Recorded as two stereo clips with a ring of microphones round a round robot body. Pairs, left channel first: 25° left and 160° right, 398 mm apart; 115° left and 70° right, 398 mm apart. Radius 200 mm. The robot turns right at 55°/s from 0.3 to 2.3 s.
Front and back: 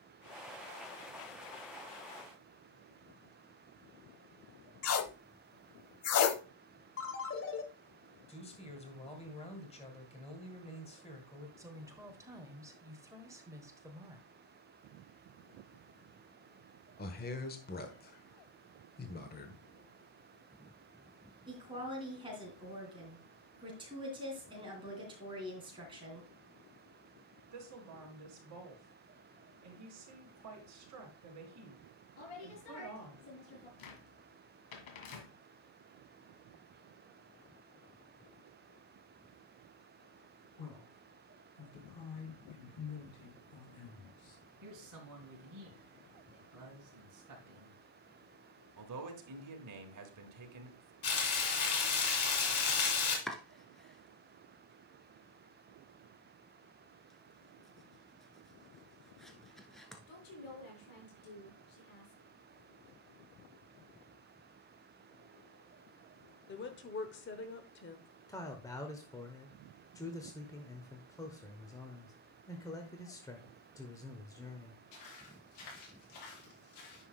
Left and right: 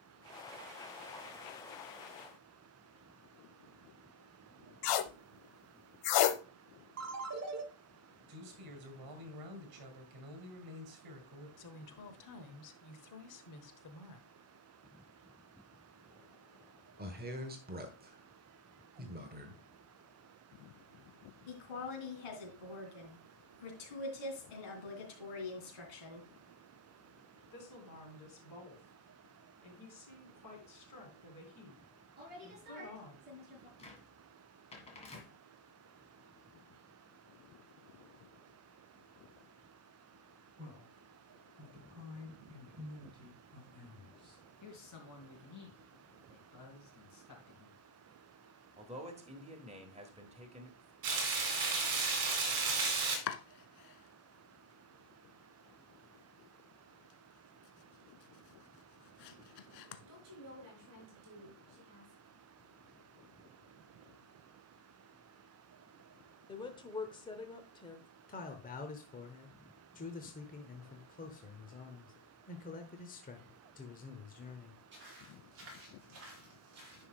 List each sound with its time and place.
4.8 s tape being pulled: 75° left, 0.7 m
7.0 s a ringtone: 30° right, 1.1 m
8.3 s a man speaking: 50° right, 2 m
11.6 s a woman speaking: 125° left, 1.3 m
17.0 s a man speaking: 20° right, 1.1 m
21.5 s a woman speaking: 125° left, 3 m
27.5 s a woman speaking: 155° left, 3.5 m
32.2 s a woman speaking: straight ahead, 5.5 m
33.8 s a cupboard door: 35° left, 1.8 m
40.6 s a man speaking: 10° left, 6.5 m
44.6 s a man speaking: 160° left, 3 m
48.8 s a man speaking: 135° right, 1.3 m
51.0 s frying: 35° right, 2.5 m
53.3 s chopping: 110° left, 0.9 m
60.1 s a woman speaking: 15° right, 5 m
66.5 s a woman speaking: 45° left, 1.0 m
68.3 s a man speaking: 90° left, 1.0 m
74.9 s footsteps: 5° right, 5 m; by 77.0 s 15° right, 5.5 m